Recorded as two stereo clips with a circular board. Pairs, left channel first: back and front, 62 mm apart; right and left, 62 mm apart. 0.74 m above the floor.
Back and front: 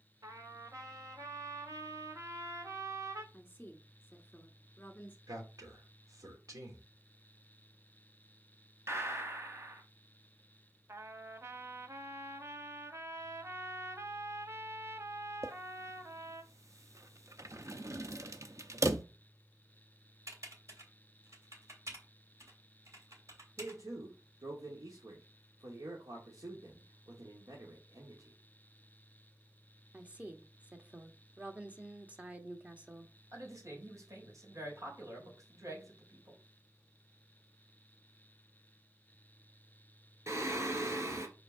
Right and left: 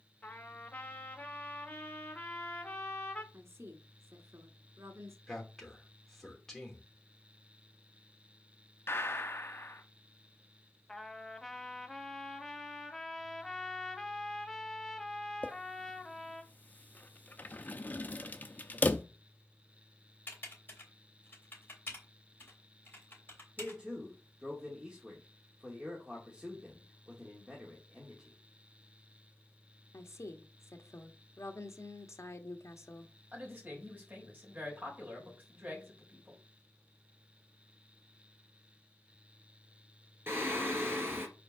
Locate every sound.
0.2 s a trumpet: 25° right, 1.7 m
3.3 s a woman speaking: 125° left, 1.8 m
5.3 s a man speaking: 5° right, 2.5 m
8.9 s a gunshot: 40° right, 1.2 m
10.9 s a trumpet: 10° right, 0.7 m
15.4 s a drawer: 30° right, 0.7 m
20.3 s typing on a keyboard: 30° right, 3 m
23.6 s a man speaking: 15° left, 1.8 m
29.9 s a woman speaking: 60° right, 1.3 m
33.3 s a woman speaking: 30° left, 3.5 m
40.3 s singing: 40° left, 1.9 m